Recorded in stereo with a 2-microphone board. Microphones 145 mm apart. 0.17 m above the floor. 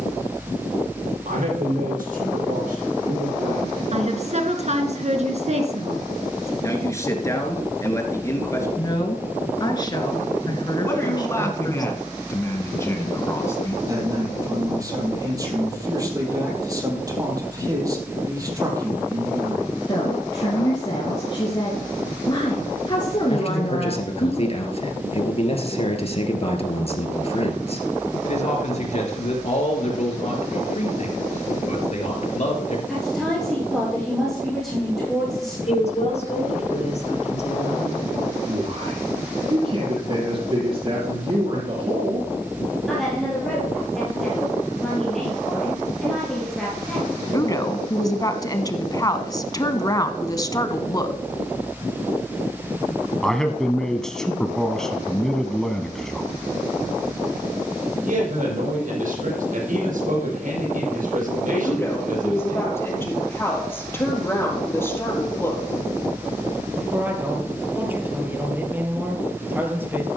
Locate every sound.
1.2 s a man speaking: 80° right, 7 m
3.9 s a woman speaking: 50° right (ahead or behind), 2.5 m
6.6 s a man speaking: 20° left (ahead or behind), 3 m
8.8 s a woman speaking: 30° left (ahead or behind), 2.5 m
10.8 s a man speaking: 20° left (ahead or behind), 1.7 m
13.9 s a man speaking: 25° right (ahead or behind), 4.5 m
19.9 s a woman speaking: 35° left (ahead or behind), 2.5 m
23.3 s a man speaking: 45° left (ahead or behind), 3 m
28.2 s a man speaking: 55° left (ahead or behind), 4 m
32.9 s a woman speaking: 5° right (ahead or behind), 7.5 m
35.7 s a woman speaking: 50° left (ahead or behind), 5 m
38.5 s a man speaking: 40° right (ahead or behind), 4.5 m
42.9 s a woman speaking: centre (ahead or behind), 4 m
47.3 s a woman speaking: 25° left (ahead or behind), 1.1 m
53.2 s a man speaking: 5° left (ahead or behind), 1.0 m
58.0 s a man speaking: 70° right (ahead or behind), 7 m
61.6 s a woman speaking: 15° left (ahead or behind), 4.5 m
66.8 s a man speaking: 15° right (ahead or behind), 3 m